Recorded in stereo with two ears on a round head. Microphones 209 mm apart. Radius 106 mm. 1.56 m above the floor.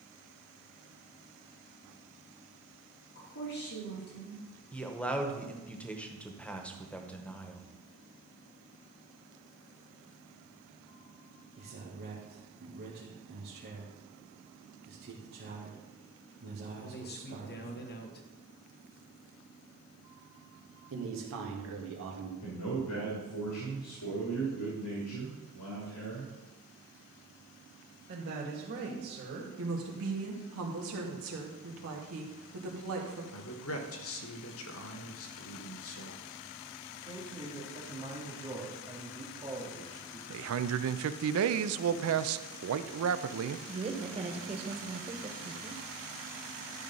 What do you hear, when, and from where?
3.1 s a woman speaking: 50° left (ahead or behind), 4.5 m
4.7 s a man speaking: 5° left (ahead or behind), 1.0 m
11.6 s a man speaking: 45° right (ahead or behind), 2.5 m
16.8 s a man speaking: 45° left (ahead or behind), 1.5 m
20.9 s a man speaking: 65° right (ahead or behind), 2 m
22.4 s a man speaking: 75° left (ahead or behind), 3 m
28.1 s a woman speaking: 45° right (ahead or behind), 2 m
29.6 s a woman speaking: 70° right (ahead or behind), 2.5 m
33.3 s a man speaking: 60° left (ahead or behind), 1.3 m
37.0 s a man speaking: 20° right (ahead or behind), 2.5 m
40.3 s a man speaking: 60° right (ahead or behind), 0.5 m
43.7 s a woman speaking: 25° right (ahead or behind), 1.3 m